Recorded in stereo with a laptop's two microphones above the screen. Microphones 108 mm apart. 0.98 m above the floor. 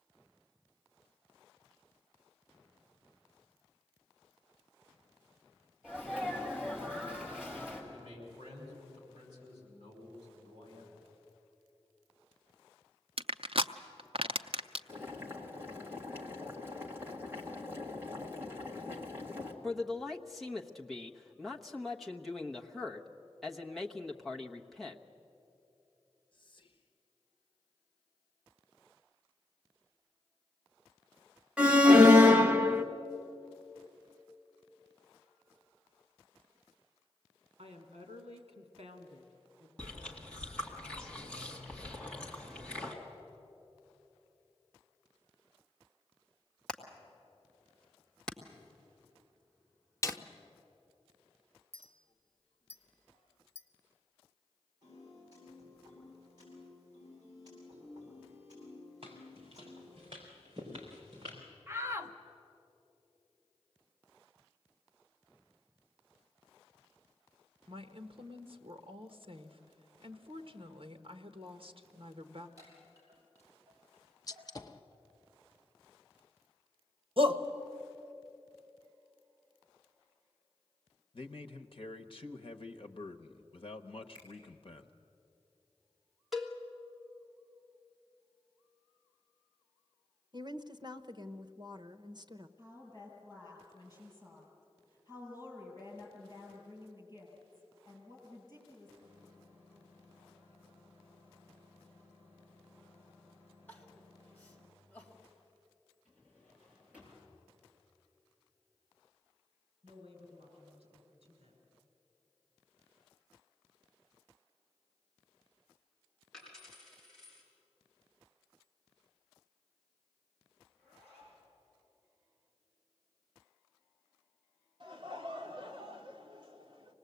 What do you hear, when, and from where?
5.8 s a sneeze: 5° right (ahead or behind), 6 m
7.9 s a man speaking: 40° right (ahead or behind), 5.5 m
13.2 s crushing: 60° right (ahead or behind), 0.6 m
14.9 s boiling: 20° right (ahead or behind), 1.6 m
19.6 s a man speaking: centre (ahead or behind), 1.1 m
26.3 s whispering: 50° left (ahead or behind), 1.2 m
31.6 s an alarm: 10° right (ahead or behind), 0.9 m
37.6 s a woman speaking: 70° right (ahead or behind), 2.5 m
39.8 s chewing: 10° left (ahead or behind), 2 m
46.7 s hammering: 5° left (ahead or behind), 1.5 m
50.0 s a snare drum: 30° left (ahead or behind), 0.8 m
51.7 s a clink: 60° left (ahead or behind), 1.4 m
54.8 s a piano: 40° right (ahead or behind), 8 m
59.0 s footsteps: 60° right (ahead or behind), 4 m; by 61.4 s 40° right (ahead or behind), 5 m
61.7 s a shout: 25° right (ahead or behind), 0.9 m
67.7 s a woman speaking: 55° right (ahead or behind), 1.2 m
72.6 s a chime: 30° right (ahead or behind), 5.5 m
74.3 s a gunshot: 35° left (ahead or behind), 0.7 m
77.2 s a shout: 55° right (ahead or behind), 1.3 m
81.1 s a man speaking: 55° left (ahead or behind), 1.1 m
84.2 s a finger snap: 25° left (ahead or behind), 7 m
86.3 s a cowbell: centre (ahead or behind), 1.4 m
90.3 s a woman speaking: 40° right (ahead or behind), 1.0 m
92.6 s a woman speaking: 35° left (ahead or behind), 6.5 m
99.0 s a microwave: 20° right (ahead or behind), 3.5 m
103.7 s crying: 15° left (ahead or behind), 1.8 m
106.0 s a drawer: 10° right (ahead or behind), 7 m
109.8 s a woman speaking: 60° right (ahead or behind), 6.5 m
116.3 s a dropped coin: 5° left (ahead or behind), 5.5 m
120.7 s a zipper: 15° right (ahead or behind), 10 m
124.8 s laughter: 45° right (ahead or behind), 1.6 m